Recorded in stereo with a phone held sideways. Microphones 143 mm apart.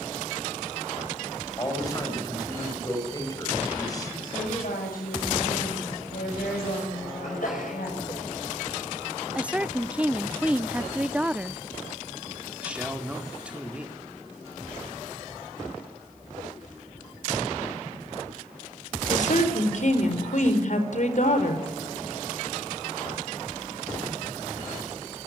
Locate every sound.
1.6 s a man speaking: 25° left (ahead or behind), 7.5 m
4.2 s a woman speaking: 85° left, 7.5 m
7.2 s a sneeze: 65° left (ahead or behind), 5.5 m
9.3 s a woman speaking: 10° right (ahead or behind), 0.6 m
12.5 s a man speaking: 10° right (ahead or behind), 3 m
19.1 s a woman speaking: 60° left (ahead or behind), 4.5 m